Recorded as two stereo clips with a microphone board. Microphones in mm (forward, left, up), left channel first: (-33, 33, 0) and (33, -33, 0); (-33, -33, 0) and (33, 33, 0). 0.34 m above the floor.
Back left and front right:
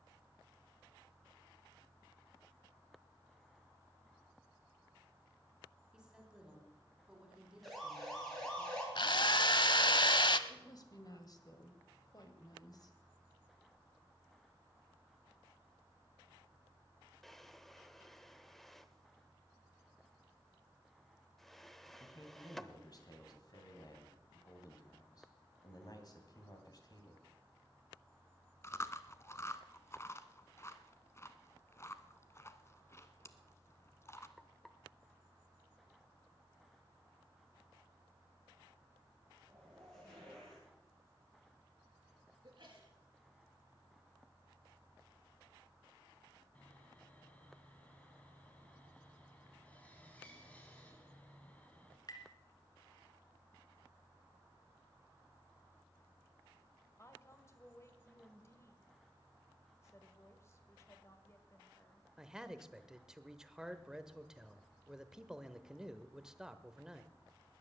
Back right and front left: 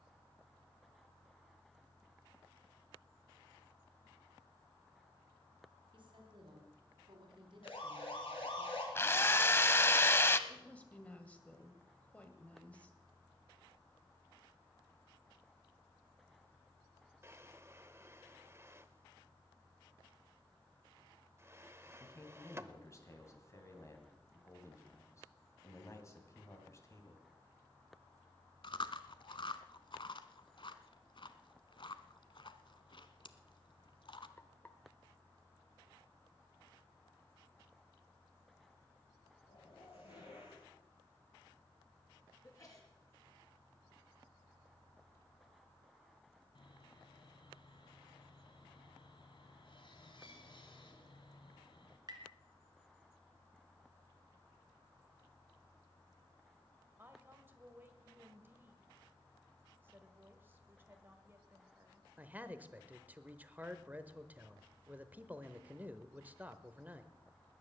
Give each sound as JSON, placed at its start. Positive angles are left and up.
{"t": 5.9, "sound": "a woman speaking", "azimuth_deg": 35, "distance_m": 2.5}
{"t": 7.6, "sound": "a siren", "azimuth_deg": -135, "distance_m": 4.5}
{"t": 8.9, "sound": "a drill", "azimuth_deg": 160, "distance_m": 0.7}
{"t": 10.5, "sound": "a woman speaking", "azimuth_deg": 155, "distance_m": 2.0}
{"t": 17.2, "sound": "a drawer", "azimuth_deg": 50, "distance_m": 0.7}
{"t": 21.9, "sound": "a man speaking", "azimuth_deg": 170, "distance_m": 3.0}
{"t": 28.6, "sound": "chewing", "azimuth_deg": -165, "distance_m": 0.9}
{"t": 34.4, "sound": "frying", "azimuth_deg": -140, "distance_m": 1.0}
{"t": 39.5, "sound": "a zipper", "azimuth_deg": -135, "distance_m": 9.0}
{"t": 42.4, "sound": "a sneeze", "azimuth_deg": -85, "distance_m": 5.0}
{"t": 46.5, "sound": "sawing", "azimuth_deg": -150, "distance_m": 2.5}
{"t": 52.1, "sound": "tapping", "azimuth_deg": 90, "distance_m": 1.9}
{"t": 57.0, "sound": "a woman speaking", "azimuth_deg": 95, "distance_m": 1.6}
{"t": 62.2, "sound": "a man speaking", "azimuth_deg": 25, "distance_m": 0.9}